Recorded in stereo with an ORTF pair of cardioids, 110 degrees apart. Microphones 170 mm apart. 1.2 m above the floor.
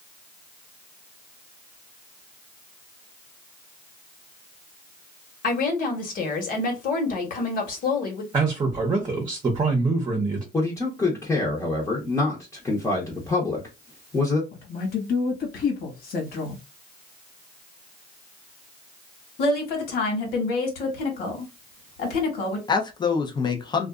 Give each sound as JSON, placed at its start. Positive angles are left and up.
{"t": 5.4, "sound": "a woman speaking", "azimuth_deg": 55, "distance_m": 1.2}
{"t": 8.3, "sound": "a man speaking", "azimuth_deg": -25, "distance_m": 0.9}
{"t": 10.5, "sound": "a man speaking", "azimuth_deg": 15, "distance_m": 0.9}
{"t": 14.5, "sound": "a woman speaking", "azimuth_deg": 65, "distance_m": 1.5}
{"t": 19.4, "sound": "a woman speaking", "azimuth_deg": 65, "distance_m": 1.5}
{"t": 22.7, "sound": "a man speaking", "azimuth_deg": 25, "distance_m": 0.6}